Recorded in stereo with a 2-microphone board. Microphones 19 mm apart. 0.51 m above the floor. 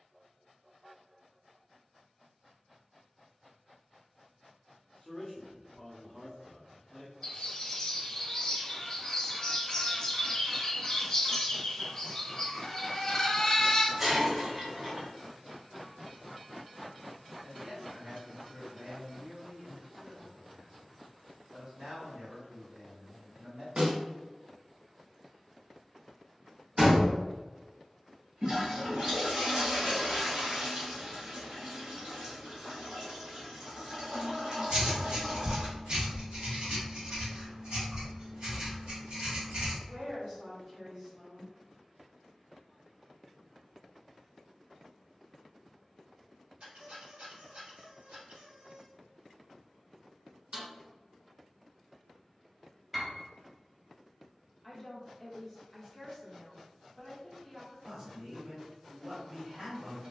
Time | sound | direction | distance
5.0 | a man speaking | 15° left (ahead or behind) | 1.0 m
7.2 | a bird | 35° left (ahead or behind) | 0.6 m
14.0 | breaking glass | 20° right (ahead or behind) | 0.8 m
17.4 | a man speaking | 55° right (ahead or behind) | 1.6 m
23.8 | a snare drum | 65° right (ahead or behind) | 0.9 m
26.8 | a door slam | 55° right (ahead or behind) | 1.0 m
28.4 | a toilet flushing | 50° right (ahead or behind) | 1.2 m
34.7 | writing | 55° right (ahead or behind) | 1.1 m
39.8 | a woman speaking | 20° right (ahead or behind) | 1.7 m
46.6 | a squeak | 80° right | 1.4 m
50.5 | a snare drum | 80° right | 1.2 m
52.9 | a piano | 15° right (ahead or behind) | 1.3 m
54.6 | a woman speaking | 15° left (ahead or behind) | 0.9 m
57.9 | a man speaking | 40° right (ahead or behind) | 1.4 m